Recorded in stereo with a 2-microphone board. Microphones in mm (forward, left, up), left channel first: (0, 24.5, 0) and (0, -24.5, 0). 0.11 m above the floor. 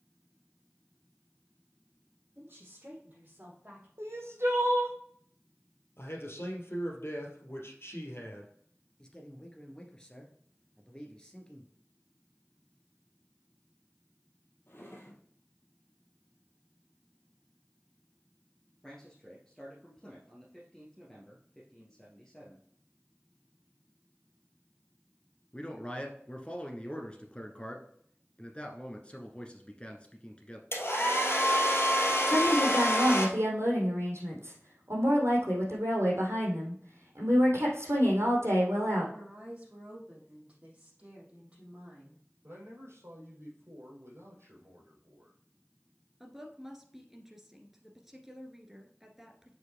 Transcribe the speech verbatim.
Then she straightened herself back. Please don't. I had the same fear of death which she had. He's getting weaker and weaker, sir. I believe he's sinking. Francis Drake started from Plymouth on the fifteenth of November, fifteen seventy-seven. We don't riot. We're following the orders, declared Cart. And at that moment, several voices began speaking together. Something had gone wrong with the unloading arrangements, or more likely with the railway behind them, and we were kept swinging all day well out. Her eyes were open and they stared into mine. But I never saw you before without your mortar board. A book must be interesting to the particular reader at that particular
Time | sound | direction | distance
2.4 | a woman speaking | 40° right (ahead or behind) | 4.5 m
4.0 | crying | 70° right (ahead or behind) | 1.4 m
6.0 | a man speaking | 60° left (ahead or behind) | 2.5 m
9.0 | a man speaking | 20° left (ahead or behind) | 1.6 m
14.7 | a drawer | 55° left (ahead or behind) | 2 m
18.8 | a man speaking | 10° left (ahead or behind) | 1.9 m
25.5 | a man speaking | 25° left (ahead or behind) | 1.2 m
30.7 | a hair dryer | 60° left (ahead or behind) | 2 m
32.3 | a woman speaking | 70° right (ahead or behind) | 3.5 m
39.1 | a woman speaking | 30° right (ahead or behind) | 4.5 m
42.4 | a man speaking | 70° right (ahead or behind) | 4 m
46.2 | a woman speaking | 5° right (ahead or behind) | 1.4 m